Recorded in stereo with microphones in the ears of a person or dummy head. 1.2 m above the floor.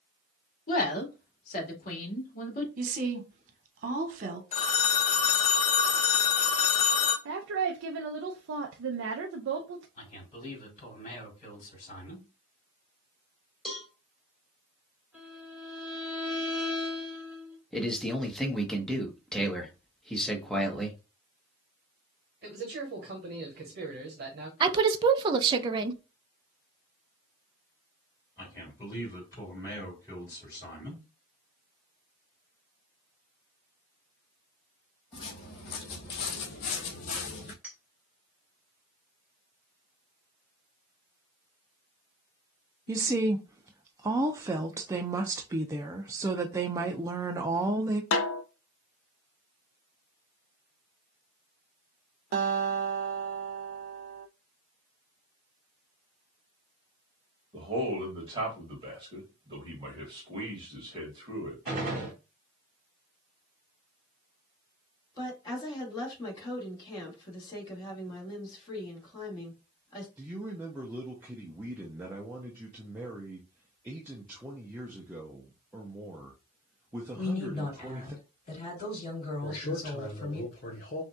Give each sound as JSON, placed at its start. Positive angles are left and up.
{"t": 0.7, "sound": "a woman speaking", "side_deg": 50, "distance_m": 1.9}
{"t": 2.8, "sound": "a woman speaking", "side_deg": -50, "distance_m": 1.2}
{"t": 4.5, "sound": "a phone ringing", "side_deg": 40, "distance_m": 0.7}
{"t": 7.2, "sound": "a woman speaking", "side_deg": -75, "distance_m": 0.6}
{"t": 10.0, "sound": "a man speaking", "side_deg": 40, "distance_m": 3.5}
{"t": 13.7, "sound": "a cowbell", "side_deg": 5, "distance_m": 1.9}
{"t": 15.1, "sound": "a violin", "side_deg": -5, "distance_m": 2.5}
{"t": 17.7, "sound": "a man speaking", "side_deg": 5, "distance_m": 1.0}
{"t": 22.4, "sound": "a man speaking", "side_deg": -55, "distance_m": 1.5}
{"t": 24.6, "sound": "a woman speaking", "side_deg": -25, "distance_m": 0.6}
{"t": 28.4, "sound": "a man speaking", "side_deg": 25, "distance_m": 3.0}
{"t": 35.1, "sound": "footsteps", "side_deg": 30, "distance_m": 2.0}
{"t": 37.6, "sound": "a clink", "side_deg": -5, "distance_m": 1.4}
{"t": 42.9, "sound": "a woman speaking", "side_deg": -15, "distance_m": 0.5}
{"t": 48.1, "sound": "a snare drum", "side_deg": 75, "distance_m": 1.0}
{"t": 52.3, "sound": "a guitar", "side_deg": -55, "distance_m": 0.6}
{"t": 57.5, "sound": "a man speaking", "side_deg": -30, "distance_m": 1.8}
{"t": 61.7, "sound": "a gunshot", "side_deg": -45, "distance_m": 2.0}
{"t": 65.2, "sound": "a woman speaking", "side_deg": 25, "distance_m": 1.8}
{"t": 70.2, "sound": "a man speaking", "side_deg": -10, "distance_m": 0.7}
{"t": 77.2, "sound": "a woman speaking", "side_deg": 45, "distance_m": 3.0}
{"t": 79.4, "sound": "a man speaking", "side_deg": 50, "distance_m": 1.0}